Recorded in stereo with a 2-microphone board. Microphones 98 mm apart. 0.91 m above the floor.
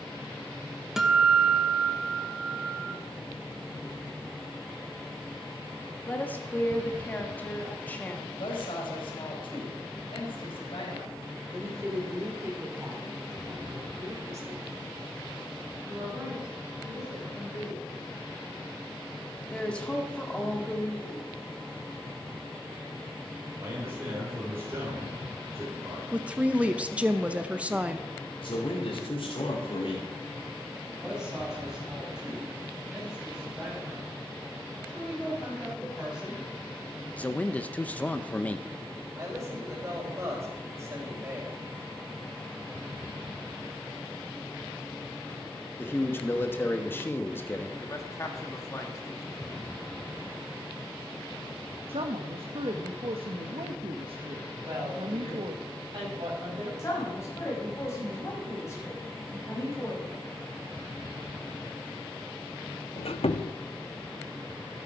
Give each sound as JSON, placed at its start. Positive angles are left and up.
{"t": 1.0, "sound": "a guitar", "side_deg": -5, "distance_m": 1.1}
{"t": 6.1, "sound": "a woman speaking", "side_deg": 20, "distance_m": 1.6}
{"t": 8.4, "sound": "a woman speaking", "side_deg": 65, "distance_m": 4.0}
{"t": 11.5, "sound": "a woman speaking", "side_deg": -30, "distance_m": 3.0}
{"t": 15.8, "sound": "a woman speaking", "side_deg": -5, "distance_m": 5.5}
{"t": 19.5, "sound": "a woman speaking", "side_deg": 10, "distance_m": 1.9}
{"t": 23.6, "sound": "a man speaking", "side_deg": -25, "distance_m": 4.0}
{"t": 26.1, "sound": "a woman speaking", "side_deg": -10, "distance_m": 0.7}
{"t": 28.4, "sound": "a man speaking", "side_deg": 60, "distance_m": 3.0}
{"t": 31.0, "sound": "a woman speaking", "side_deg": -10, "distance_m": 5.0}
{"t": 37.2, "sound": "a man speaking", "side_deg": 15, "distance_m": 0.6}
{"t": 39.2, "sound": "a man speaking", "side_deg": -30, "distance_m": 4.5}
{"t": 45.8, "sound": "a man speaking", "side_deg": 25, "distance_m": 1.2}
{"t": 47.8, "sound": "a man speaking", "side_deg": 30, "distance_m": 1.8}
{"t": 51.9, "sound": "a woman speaking", "side_deg": -70, "distance_m": 0.7}
{"t": 54.5, "sound": "a woman speaking", "side_deg": -55, "distance_m": 6.0}
{"t": 56.8, "sound": "a woman speaking", "side_deg": 30, "distance_m": 5.0}
{"t": 63.0, "sound": "a squeak", "side_deg": 75, "distance_m": 0.6}